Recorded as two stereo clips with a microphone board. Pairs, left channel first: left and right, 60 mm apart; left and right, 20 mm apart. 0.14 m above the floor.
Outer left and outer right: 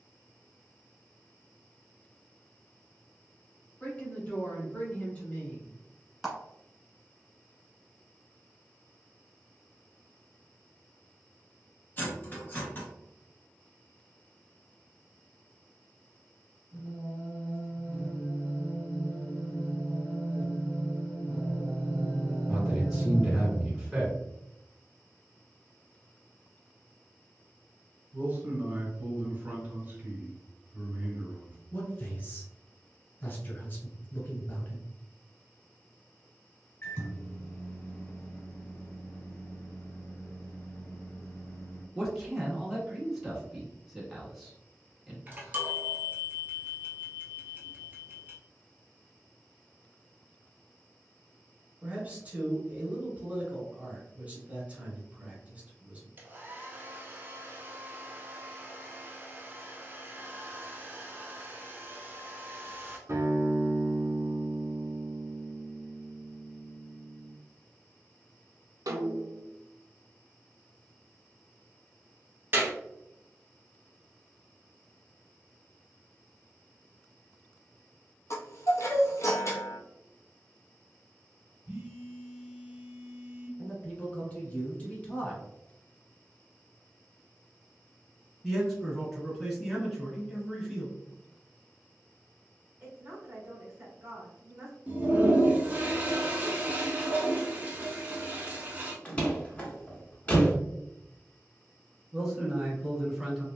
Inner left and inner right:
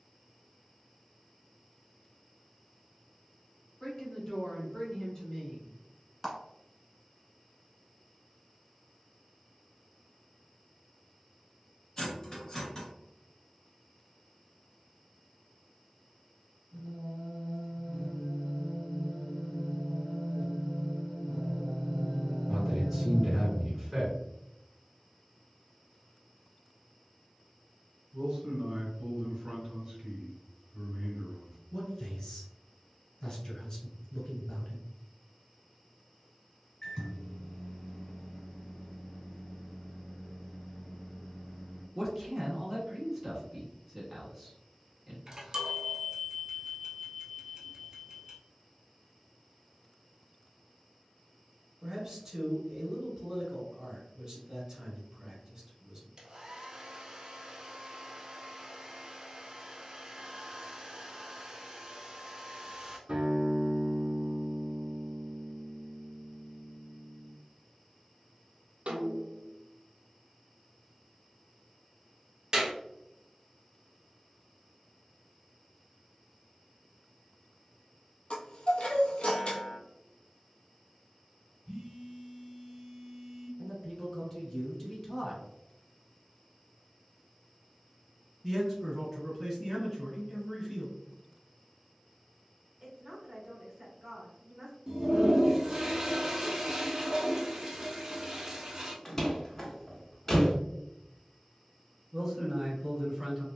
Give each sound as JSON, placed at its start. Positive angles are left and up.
{"t": 3.8, "sound": "a woman speaking", "side_deg": 20, "distance_m": 1.6}
{"t": 6.2, "sound": "a clap", "side_deg": 0, "distance_m": 1.3}
{"t": 12.0, "sound": "cutlery clinking", "side_deg": 30, "distance_m": 1.3}
{"t": 16.7, "sound": "singing", "side_deg": 15, "distance_m": 1.6}
{"t": 22.5, "sound": "a man speaking", "side_deg": -10, "distance_m": 1.7}
{"t": 28.1, "sound": "a man speaking", "side_deg": -30, "distance_m": 1.5}
{"t": 31.7, "sound": "a man speaking", "side_deg": 35, "distance_m": 1.5}
{"t": 36.8, "sound": "a microwave", "side_deg": 35, "distance_m": 1.5}
{"t": 42.0, "sound": "a man speaking", "side_deg": -5, "distance_m": 1.2}
{"t": 45.3, "sound": "a chime", "side_deg": -30, "distance_m": 0.8}
{"t": 51.8, "sound": "a man speaking", "side_deg": -25, "distance_m": 1.2}
{"t": 56.2, "sound": "a hair dryer", "side_deg": -35, "distance_m": 0.7}
{"t": 63.1, "sound": "a guitar", "side_deg": -50, "distance_m": 0.8}
{"t": 68.9, "sound": "a snare drum", "side_deg": -85, "distance_m": 0.8}
{"t": 72.5, "sound": "a clap", "side_deg": -35, "distance_m": 1.2}
{"t": 78.3, "sound": "a chime", "side_deg": 55, "distance_m": 0.8}
{"t": 81.7, "sound": "a phone buzzing", "side_deg": -25, "distance_m": 1.0}
{"t": 83.6, "sound": "a man speaking", "side_deg": 20, "distance_m": 1.3}
{"t": 88.4, "sound": "a man speaking", "side_deg": 0, "distance_m": 1.4}
{"t": 92.8, "sound": "a woman speaking", "side_deg": -20, "distance_m": 1.7}
{"t": 94.9, "sound": "a toilet flushing", "side_deg": -30, "distance_m": 0.8}
{"t": 99.0, "sound": "a door slam", "side_deg": 25, "distance_m": 0.9}
{"t": 102.1, "sound": "a man speaking", "side_deg": 0, "distance_m": 1.3}